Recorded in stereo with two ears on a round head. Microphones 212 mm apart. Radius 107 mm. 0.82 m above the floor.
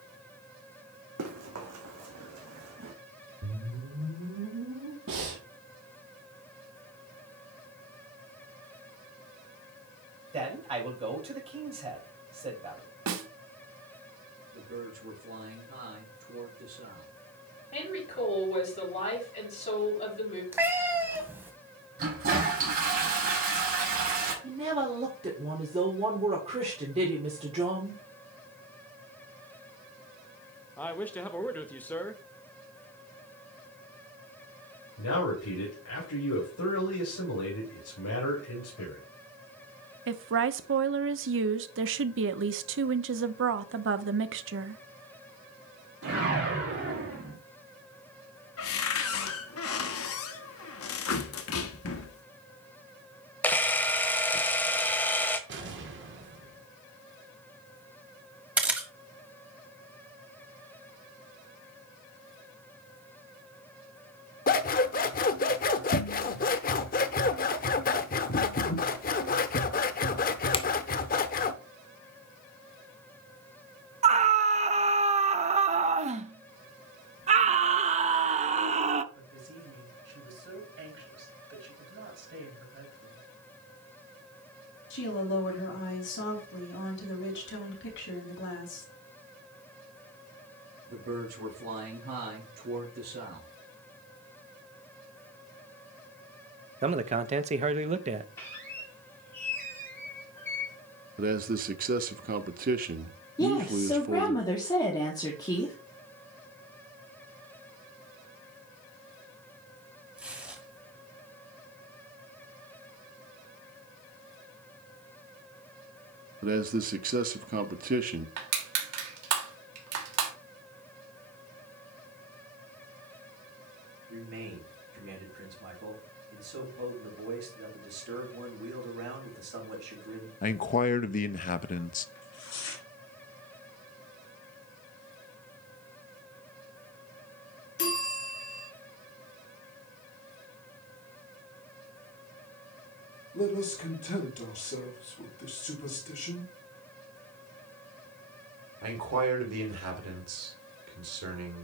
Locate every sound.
1.2 s running footsteps: 80° right, 3.5 m; by 2.9 s 60° right (ahead or behind), 3 m
3.4 s a whoosh: 60° right (ahead or behind), 1.6 m
5.1 s breathing: 60° right (ahead or behind), 5.5 m
10.3 s a man speaking: 25° right (ahead or behind), 4.5 m
13.1 s a snare drum: 75° right (ahead or behind), 1.1 m
14.5 s a man speaking: 50° right (ahead or behind), 4.5 m
17.7 s a woman speaking: 30° left (ahead or behind), 5.5 m
20.5 s a cat meowing: 10° right (ahead or behind), 1.7 m
22.0 s a toilet flushing: 40° right (ahead or behind), 5 m
24.4 s a woman speaking: 30° right (ahead or behind), 2 m
30.8 s a man speaking: 5° left (ahead or behind), 0.9 m
35.0 s a man speaking: 70° left (ahead or behind), 3 m
40.1 s a woman speaking: 55° right (ahead or behind), 0.8 m
46.0 s a whoosh: 70° right (ahead or behind), 4.5 m
48.6 s a cupboard door: 65° left (ahead or behind), 1.2 m
53.4 s a camera shutter: 10° left (ahead or behind), 1.0 m
55.5 s an explosion: 55° right (ahead or behind), 1.8 m
58.6 s a camera shutter: 5° right (ahead or behind), 1.1 m
64.5 s scissors: 35° left (ahead or behind), 0.7 m
70.5 s a finger snap: 20° left (ahead or behind), 0.9 m
74.0 s a scream: 30° right (ahead or behind), 0.8 m
79.1 s a woman speaking: 60° right (ahead or behind), 6 m
84.9 s a woman speaking: 55° left (ahead or behind), 4.5 m
90.9 s a man speaking: 45° right (ahead or behind), 4 m
96.8 s a man speaking: 30° right (ahead or behind), 0.7 m
98.4 s a squeak: 10° left (ahead or behind), 4.5 m
101.2 s a man speaking: 35° right (ahead or behind), 0.8 m
103.4 s a woman speaking: 15° left (ahead or behind), 1.9 m
110.2 s tearing paper: 5° right (ahead or behind), 4.5 m
116.4 s a man speaking: 35° right (ahead or behind), 0.9 m
118.4 s crushing: 75° right (ahead or behind), 3 m
124.1 s a man speaking: 60° right (ahead or behind), 5.5 m
130.4 s a man speaking: 35° left (ahead or behind), 0.5 m
132.2 s tearing paper: 80° left, 4 m
137.8 s a bell: 55° left (ahead or behind), 2.5 m
143.3 s a man speaking: 35° left (ahead or behind), 5.5 m
148.8 s a man speaking: 70° right (ahead or behind), 2.5 m